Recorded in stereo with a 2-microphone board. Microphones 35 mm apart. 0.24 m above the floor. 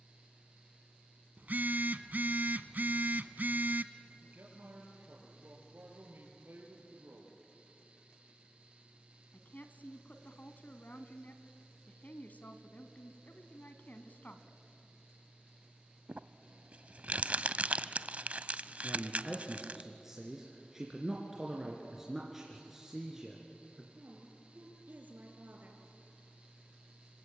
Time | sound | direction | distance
1.4 | a phone buzzing | 55° right (ahead or behind) | 0.9 m
4.2 | a man speaking | 75° right (ahead or behind) | 5.5 m
9.3 | a woman speaking | 55° left (ahead or behind) | 1.8 m
16.1 | crumpling | 45° right (ahead or behind) | 0.6 m
18.8 | a man speaking | 10° right (ahead or behind) | 3 m
23.9 | a woman speaking | 55° right (ahead or behind) | 4.5 m